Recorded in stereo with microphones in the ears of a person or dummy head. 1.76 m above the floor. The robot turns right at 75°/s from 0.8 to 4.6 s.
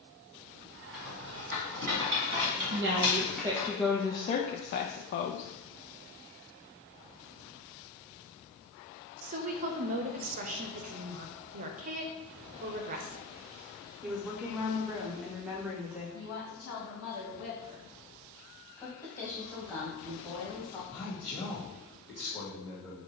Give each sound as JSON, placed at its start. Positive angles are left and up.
{"t": 0.9, "sound": "a rattle", "side_deg": -5, "distance_m": 1.7}
{"t": 2.7, "sound": "a woman speaking", "azimuth_deg": -80, "distance_m": 0.5}
{"t": 9.2, "sound": "a woman speaking", "side_deg": -40, "distance_m": 0.6}
{"t": 14.0, "sound": "a woman speaking", "side_deg": -5, "distance_m": 0.6}
{"t": 16.1, "sound": "a woman speaking", "side_deg": 65, "distance_m": 1.7}
{"t": 18.8, "sound": "a woman speaking", "side_deg": 15, "distance_m": 1.7}
{"t": 20.9, "sound": "a man speaking", "side_deg": 5, "distance_m": 1.7}